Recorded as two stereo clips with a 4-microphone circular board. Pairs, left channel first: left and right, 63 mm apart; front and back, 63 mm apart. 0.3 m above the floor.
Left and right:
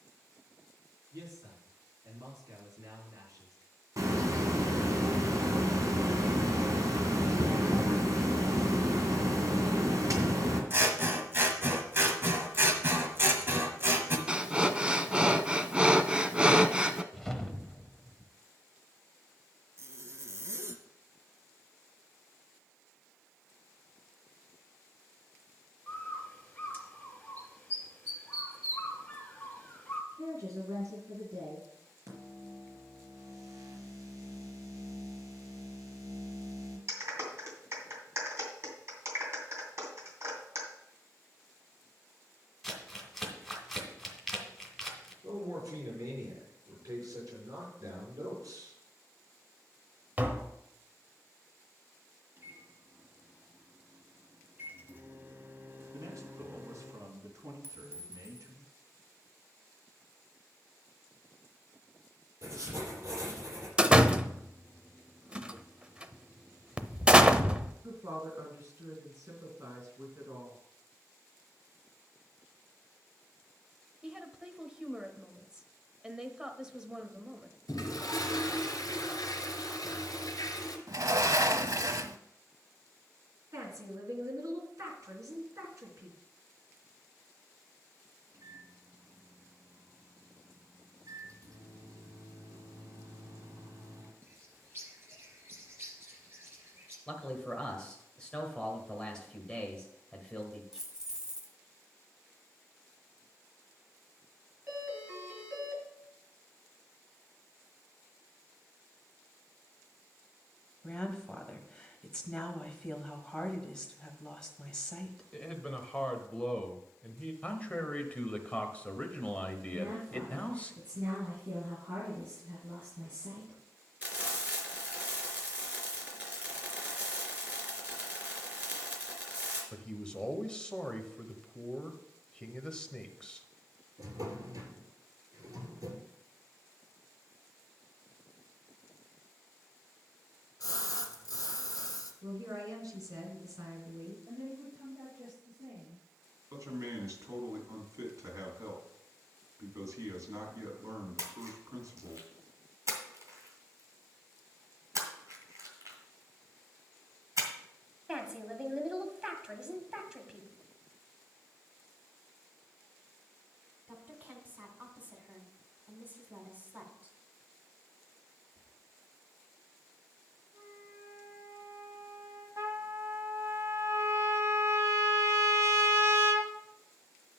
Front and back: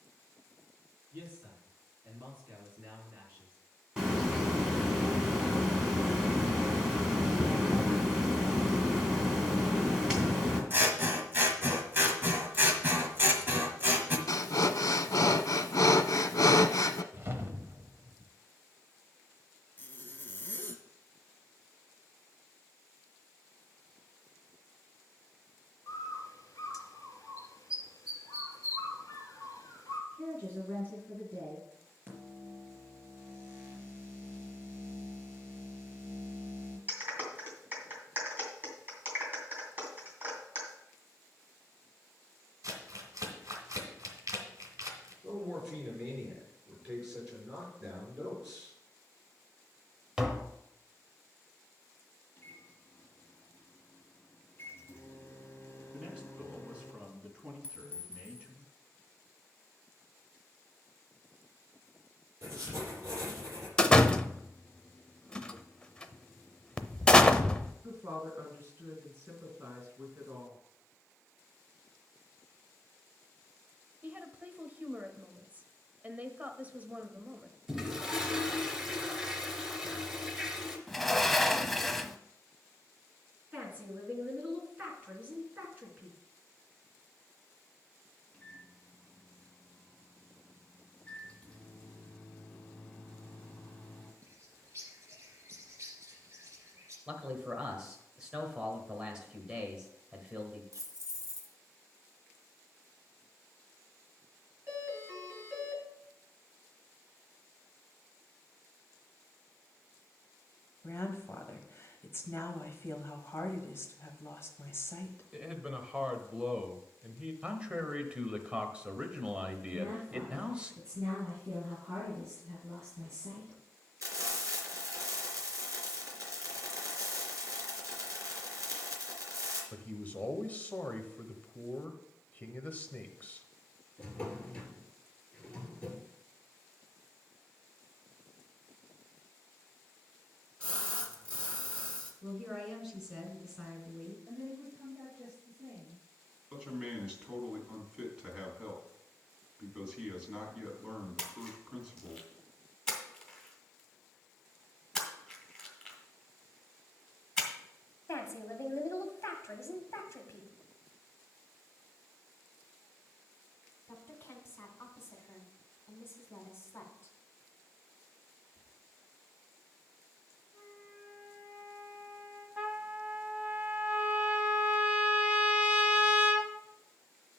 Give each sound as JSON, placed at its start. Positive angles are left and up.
{"t": 1.1, "sound": "a man speaking", "azimuth_deg": -115, "distance_m": 4.0}
{"t": 4.0, "sound": "a hiss", "azimuth_deg": -105, "distance_m": 3.0}
{"t": 10.7, "sound": "scissors", "azimuth_deg": -135, "distance_m": 1.3}
{"t": 14.3, "sound": "breathing", "azimuth_deg": -15, "distance_m": 0.6}
{"t": 17.1, "sound": "a whoosh", "azimuth_deg": 170, "distance_m": 0.9}
{"t": 19.8, "sound": "a zipper", "azimuth_deg": -55, "distance_m": 1.0}
{"t": 25.9, "sound": "a bird", "azimuth_deg": 25, "distance_m": 2.5}
{"t": 30.1, "sound": "a woman speaking", "azimuth_deg": -125, "distance_m": 3.0}
{"t": 32.1, "sound": "a microwave", "azimuth_deg": -120, "distance_m": 3.5}
{"t": 36.9, "sound": "a clap", "azimuth_deg": -125, "distance_m": 2.5}
{"t": 42.6, "sound": "crumpling", "azimuth_deg": 180, "distance_m": 2.0}
{"t": 45.2, "sound": "a man speaking", "azimuth_deg": -115, "distance_m": 5.0}
{"t": 50.2, "sound": "tapping", "azimuth_deg": -110, "distance_m": 1.1}
{"t": 52.4, "sound": "a microwave", "azimuth_deg": -45, "distance_m": 1.3}
{"t": 55.9, "sound": "a man speaking", "azimuth_deg": -110, "distance_m": 3.0}
{"t": 57.6, "sound": "a clink", "azimuth_deg": -60, "distance_m": 1.5}
{"t": 62.4, "sound": "writing", "azimuth_deg": -130, "distance_m": 5.5}
{"t": 63.8, "sound": "a door slam", "azimuth_deg": -45, "distance_m": 0.6}
{"t": 67.8, "sound": "a woman speaking", "azimuth_deg": -130, "distance_m": 3.5}
{"t": 74.0, "sound": "a woman speaking", "azimuth_deg": -155, "distance_m": 1.0}
{"t": 77.7, "sound": "a toilet flushing", "azimuth_deg": 95, "distance_m": 2.5}
{"t": 80.9, "sound": "a sliding door", "azimuth_deg": -85, "distance_m": 0.6}
{"t": 83.5, "sound": "a woman speaking", "azimuth_deg": -120, "distance_m": 3.5}
{"t": 88.3, "sound": "a microwave", "azimuth_deg": -75, "distance_m": 2.0}
{"t": 94.2, "sound": "a bird", "azimuth_deg": -140, "distance_m": 2.5}
{"t": 97.1, "sound": "a man speaking", "azimuth_deg": 140, "distance_m": 1.4}
{"t": 100.7, "sound": "keys jangling", "azimuth_deg": -170, "distance_m": 1.4}
{"t": 104.7, "sound": "a doorbell", "azimuth_deg": -145, "distance_m": 3.0}
{"t": 110.8, "sound": "a woman speaking", "azimuth_deg": 15, "distance_m": 1.6}
{"t": 115.3, "sound": "a man speaking", "azimuth_deg": 130, "distance_m": 0.9}
{"t": 117.4, "sound": "a man speaking", "azimuth_deg": 130, "distance_m": 1.1}
{"t": 119.7, "sound": "a woman speaking", "azimuth_deg": -145, "distance_m": 5.0}
{"t": 124.0, "sound": "frying", "azimuth_deg": -150, "distance_m": 3.0}
{"t": 129.7, "sound": "a man speaking", "azimuth_deg": 25, "distance_m": 1.0}
{"t": 134.0, "sound": "a drawer", "azimuth_deg": -75, "distance_m": 1.8}
{"t": 140.6, "sound": "a splash", "azimuth_deg": 75, "distance_m": 2.0}
{"t": 142.2, "sound": "a woman speaking", "azimuth_deg": -100, "distance_m": 3.5}
{"t": 144.3, "sound": "a woman speaking", "azimuth_deg": -120, "distance_m": 5.5}
{"t": 146.5, "sound": "a man speaking", "azimuth_deg": -110, "distance_m": 3.0}
{"t": 151.2, "sound": "a splash", "azimuth_deg": -80, "distance_m": 2.5}
{"t": 158.1, "sound": "a woman speaking", "azimuth_deg": -15, "distance_m": 1.6}
{"t": 163.9, "sound": "a woman speaking", "azimuth_deg": -40, "distance_m": 1.8}
{"t": 168.6, "sound": "whispering", "azimuth_deg": -135, "distance_m": 5.0}
{"t": 170.5, "sound": "a flute", "azimuth_deg": -120, "distance_m": 4.0}
{"t": 172.6, "sound": "a trumpet", "azimuth_deg": -115, "distance_m": 1.1}